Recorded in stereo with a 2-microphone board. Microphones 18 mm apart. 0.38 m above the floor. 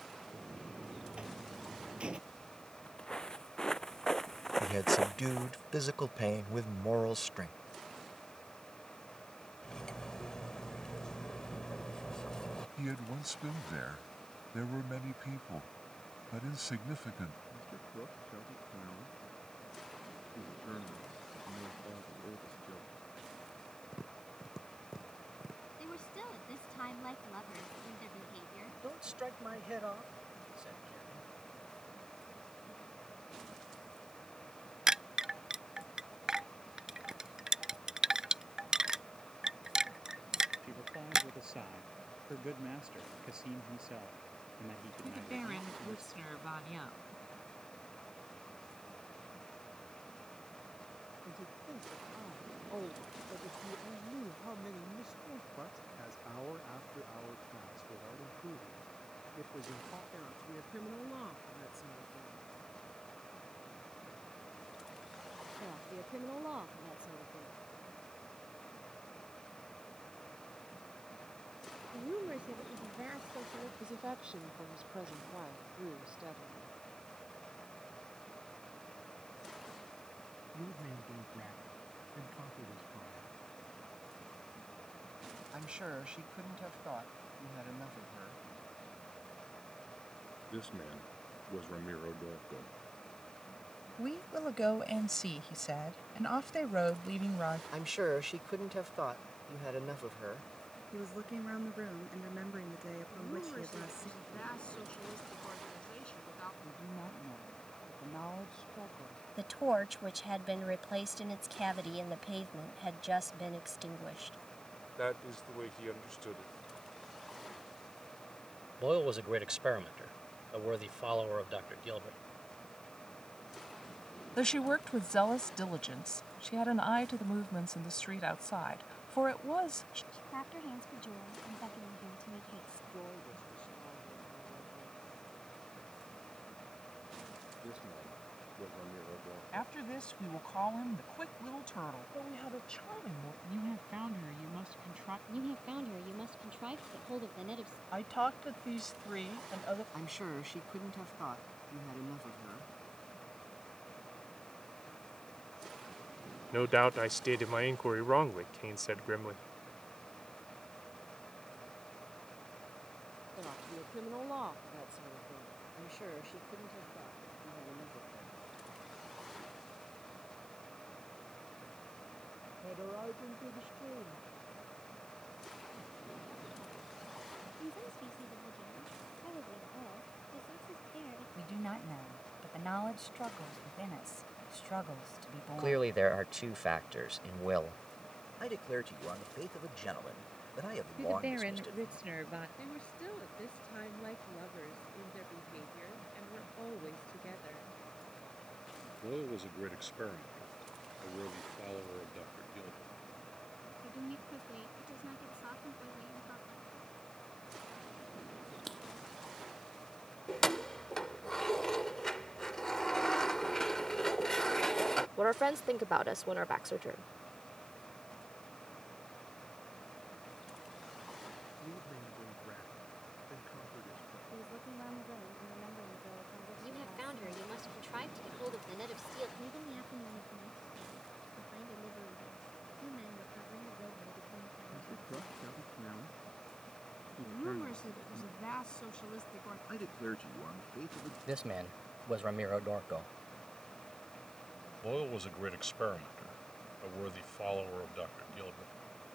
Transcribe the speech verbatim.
He had subdued physical pain with moral strength. He had once been there. There were many people, but insignificant. Mister Crook shouted clown. He's a journalist. He knows all the oldest jokes. They were still at this time like lovers in their behavior. Don't strike my head off, said Karen. She replied with a sigh. Her good master, Cassim himself, and that he could not. Baron Listener von Young. And to think that I, oh, that if you only knew how many mysteries. But as hour after hour passed without improving, it was impossible to be a criminal law for that sort of thing. There ought to be a criminal law for that sort of thing. The rumors that it was a vast social his affection for his present wife grew steadily. The old man gave back and conquered his pride. I'm sure she couldn't have thought he had enough of her. This man was Ramiro Dorfman. We will go and see, he said, and off they rode, leaving Rod. I'm sure she couldn't have thought you had enough of her. He was looking around the room and remembering the day upon which he had last seen a vast socialistic organization without we do not know. The knowledge struggled. The torch, which had been replaced in its cavity in the pavement, had just been extinguished. That is the way he understood it. Boyle was a great experimenter, a worthy follower of Doctor Gilbert. Though she worked with zealous diligence, she had an eye to the movements in the street outside, for it was... She clapped her hands for joy and beckoning him to make haste. This man was Ramiro Dorfman. After this, we will call him the Quick Little Turtle. Oh, we have a charming one. You have found her, you must contrive... You have found her, you must contrive to get hold of the net of... I talked with these three and other... I'm sure she couldn't have thought you had enough of her. No doubt I stated my inquiry wrongly, Kane said grimly. There ought to be a criminal law for that sort of thing. I'm sure she couldn't have thought you had enough of her. Had arrived in British Stream. In some species of the genus, probably all, the sexes pair. We do not know, but the knowledge struggles within us. Struggles to be born. Clearly there are two factors in will. I declare to you on the faith of a gentleman that I have to long the Baron Ritzner von... They were still at this time like lovers in their behavior and were always together. Boyle was a great experimenter, a worthy follower of Doctor Gilbert. By doing it quickly, it does not get softened early in public. What our friends think about us when our backs are turned. You have found her. You must contrive to get hold of the net of steel. Late in the afternoon of the next day, to find a liberator. Two men were covering a roadway between towns. The rumors that it was a vast socialistic org. I declare to you on the faith of a... This man was Ramiro Dorfman. Boyle was a great experimenter, a worthy follower of Doctor Gilbert.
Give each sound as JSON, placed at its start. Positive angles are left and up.
{"t": 0.3, "sound": "a buzzer", "side_deg": -70}
{"t": 2.3, "sound": "footsteps", "side_deg": 55}
{"t": 4.6, "sound": "a man speaking", "side_deg": 15}
{"t": 9.6, "sound": "cutlery clinking", "side_deg": 40}
{"t": 12.8, "sound": "a man speaking", "side_deg": -15}
{"t": 17.5, "sound": "a man speaking", "side_deg": 75}
{"t": 23.9, "sound": "tapping", "side_deg": -30}
{"t": 25.8, "sound": "a woman speaking", "side_deg": 60}
{"t": 28.8, "sound": "a man speaking", "side_deg": -50}
{"t": 34.9, "sound": "a chime", "side_deg": -30}
{"t": 40.6, "sound": "a man speaking", "side_deg": -45}
{"t": 45.0, "sound": "a woman speaking", "side_deg": 0}
{"t": 51.2, "sound": "a man speaking", "side_deg": -30}
{"t": 55.6, "sound": "a man speaking", "side_deg": -20}
{"t": 60.1, "sound": "a woman speaking", "side_deg": -10}
{"t": 65.6, "sound": "a woman speaking", "side_deg": -65}
{"t": 71.9, "sound": "a woman speaking", "side_deg": -70}
{"t": 73.8, "sound": "a woman speaking", "side_deg": -60}
{"t": 80.5, "sound": "a man speaking", "side_deg": -35}
{"t": 85.5, "sound": "a man speaking", "side_deg": -60}
{"t": 90.5, "sound": "a man speaking", "side_deg": 30}
{"t": 94.0, "sound": "a woman speaking", "side_deg": 25}
{"t": 97.7, "sound": "a man speaking", "side_deg": -15}
{"t": 100.9, "sound": "a woman speaking", "side_deg": -30}
{"t": 103.1, "sound": "a woman speaking", "side_deg": 75}
{"t": 106.6, "sound": "a woman speaking", "side_deg": 40}
{"t": 109.4, "sound": "a woman speaking", "side_deg": -10}
{"t": 115.0, "sound": "a man speaking", "side_deg": 30}
{"t": 118.8, "sound": "a man speaking", "side_deg": -40}
{"t": 124.4, "sound": "a woman speaking", "side_deg": 40}
{"t": 130.1, "sound": "a woman speaking", "side_deg": 60}
{"t": 132.9, "sound": "a woman speaking", "side_deg": 75}
{"t": 137.6, "sound": "a man speaking", "side_deg": -65}
{"t": 139.5, "sound": "a woman speaking", "side_deg": 65}
{"t": 142.1, "sound": "a woman speaking", "side_deg": 50}
{"t": 143.4, "sound": "a woman speaking", "side_deg": -70}
{"t": 145.3, "sound": "a woman speaking", "side_deg": -60}
{"t": 147.9, "sound": "a woman speaking", "side_deg": 15}
{"t": 149.9, "sound": "a man speaking", "side_deg": -10}
{"t": 156.5, "sound": "a man speaking", "side_deg": 20}
{"t": 163.4, "sound": "a woman speaking", "side_deg": -50}
{"t": 165.8, "sound": "a man speaking", "side_deg": 10}
{"t": 172.6, "sound": "a woman speaking", "side_deg": -65}
{"t": 177.6, "sound": "a woman speaking", "side_deg": 45}
{"t": 181.3, "sound": "a woman speaking", "side_deg": 20}
{"t": 185.6, "sound": "a man speaking", "side_deg": -25}
{"t": 188.4, "sound": "a man speaking", "side_deg": 30}
{"t": 191.0, "sound": "a woman speaking", "side_deg": -75}
{"t": 192.6, "sound": "a woman speaking", "side_deg": 75}
{"t": 199.0, "sound": "a man speaking", "side_deg": 0}
{"t": 203.8, "sound": "a woman speaking", "side_deg": -75}
{"t": 208.7, "sound": "writing", "side_deg": 10}
{"t": 210.3, "sound": "keys jangling", "side_deg": 30}
{"t": 215.2, "sound": "a woman speaking", "side_deg": -15}
{"t": 221.6, "sound": "a man speaking", "side_deg": 70}
{"t": 224.3, "sound": "a woman speaking", "side_deg": 0}
{"t": 226.6, "sound": "a woman speaking", "side_deg": -20}
{"t": 229.4, "sound": "a woman speaking", "side_deg": -20}
{"t": 234.7, "sound": "a man speaking", "side_deg": 75}
{"t": 237.2, "sound": "a woman speaking", "side_deg": 60}
{"t": 239.7, "sound": "a man speaking", "side_deg": 60}
{"t": 241.3, "sound": "a man speaking", "side_deg": -50}
{"t": 244.8, "sound": "a man speaking", "side_deg": 20}